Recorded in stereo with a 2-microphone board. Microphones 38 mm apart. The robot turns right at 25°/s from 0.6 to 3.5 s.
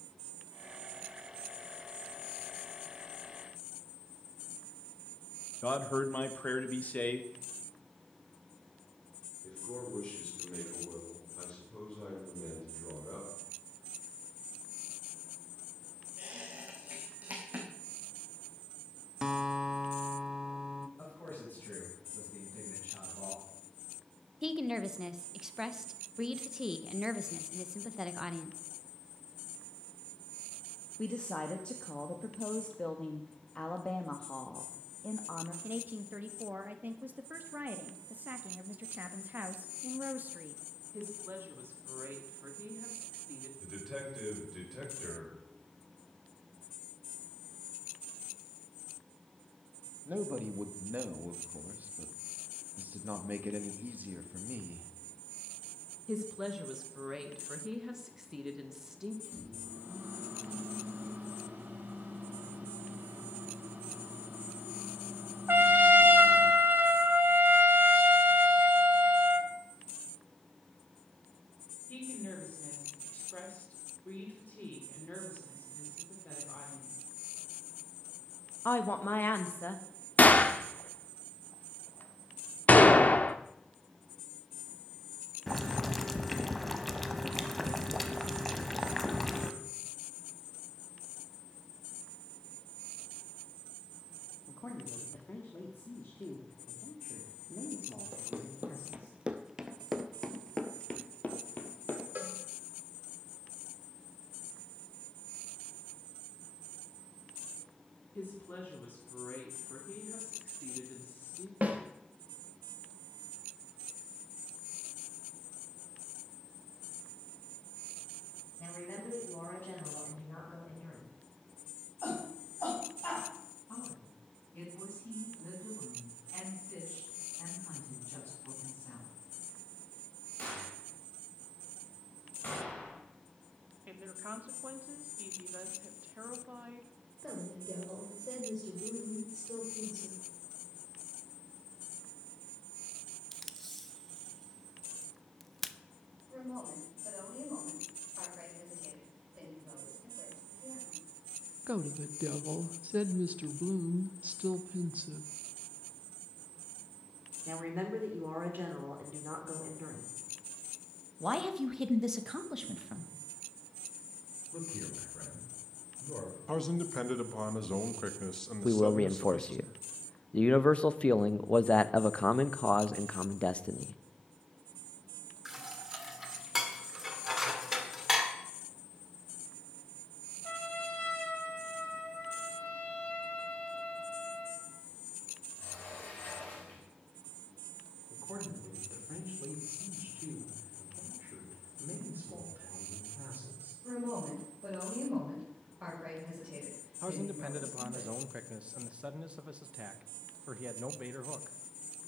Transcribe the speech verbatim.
God heard my prayer to be saved. If God wishes to make a will, I suppose I am the man to draw it up. Of course it's true, was the indignant Sean Paul. Fatigue and nervousness expressed breed fatigue and nervousness in his sympathetic audience. We decided to call the proposed building Alabama Hall in honor. In eighteen thirty-four, I think, was the first rioting, the sacking of Mister Chapin's house in Rose Street. His pleasure was great, for he had succeeded. The detective detector. Nobody would know, of course, but this did not make it any easier for me. His pleasure was great, for he has succeeded in stinking. I want my answer. Accordingly, the French laid siege to and captured many small castles. His pleasure was great, for he has succeeded in stealing. Now remember that you are a general and do not go in your room. It was he lived alone and fished and hunted just for himself. And their consequences, these events have terrified. Come on, devil, said Mister Woodman, still thinking. For a moment, but only a moment, our friend hesitated. Then he rose and played the piano. Go to the devil, said Mister Bloom, still pensive. Now remember that you are a general and do not go in during. Why have you hidden this accomplishment from me? Look here, my friend. Ours depended upon his own quickness and the we will reinforce you. The universal feeling was that of a common cause and common destiny. Accordingly, the French laid siege to and captured many small towns and castles. For a moment, but only a moment, Arkwright hesitated. Tarzan depended upon his own quickness and the suddenness of his attack, for he had no bait or hook.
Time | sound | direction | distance
5.6 | a man speaking | 40° left (ahead or behind) | 1.0 m
9.4 | a man speaking | 30° left (ahead or behind) | 4 m
16.2 | a squeak | 45° right (ahead or behind) | 4 m
19.2 | a guitar | 20° right (ahead or behind) | 0.8 m
21.0 | a man speaking | 65° left (ahead or behind) | 5.5 m
24.4 | a woman speaking | 15° right (ahead or behind) | 0.8 m
31.0 | a woman speaking | 25° left (ahead or behind) | 1.0 m
35.6 | a woman speaking | 55° right (ahead or behind) | 1.3 m
40.9 | a woman speaking | 75° right (ahead or behind) | 2 m
43.6 | a man speaking | 5° right (ahead or behind) | 4.5 m
50.0 | a man speaking | 50° right (ahead or behind) | 1.2 m
56.1 | a woman speaking | 10° right (ahead or behind) | 1.2 m
59.2 | a microwave | 65° right (ahead or behind) | 4 m
65.5 | a trumpet | 65° right (ahead or behind) | 0.9 m
71.9 | a woman speaking | 50° left (ahead or behind) | 3.5 m
78.7 | a woman speaking | 65° left (ahead or behind) | 1.2 m
80.2 | a gunshot | 45° left (ahead or behind) | 0.7 m
85.5 | boiling | centre (ahead or behind) | 1.0 m
94.5 | a man speaking | 75° left (ahead or behind) | 1.9 m
98.1 | running footsteps | 50° right (ahead or behind) | 1.8 m
102.2 | a cowbell | 50° right (ahead or behind) | 1.9 m
108.2 | a woman speaking | 55° left (ahead or behind) | 2.5 m
111.6 | a snare drum | 45° right (ahead or behind) | 2 m
118.6 | a woman speaking | 65° left (ahead or behind) | 8.5 m
122.0 | a shout | 60° left (ahead or behind) | 6 m
123.7 | a woman speaking | 60° left (ahead or behind) | 8.5 m
130.4 | a gunshot | 50° left (ahead or behind) | 5 m
133.9 | a woman speaking | 45° right (ahead or behind) | 1.6 m
137.2 | a woman speaking | centre (ahead or behind) | 3 m
143.3 | tape being pulled | 5° left (ahead or behind) | 0.6 m
146.3 | a woman speaking | 30° right (ahead or behind) | 5.5 m
151.7 | a woman speaking | 40° right (ahead or behind) | 0.7 m
157.4 | a woman speaking | 65° right (ahead or behind) | 2.5 m
161.2 | a man speaking | 15° right (ahead or behind) | 1.2 m
164.5 | a man speaking | 70° left (ahead or behind) | 3.5 m
166.5 | a man speaking | 15° left (ahead or behind) | 1.1 m
168.6 | a man speaking | 35° left (ahead or behind) | 0.5 m
175.4 | dishes clattering | 5° right (ahead or behind) | 1.7 m
180.4 | a trumpet | 35° left (ahead or behind) | 2.5 m
185.6 | a sliding door | 65° left (ahead or behind) | 8.5 m
188.1 | a man speaking | 65° right (ahead or behind) | 4 m
193.8 | a woman speaking | 35° right (ahead or behind) | 4.5 m
197.0 | a man speaking | 30° right (ahead or behind) | 0.8 m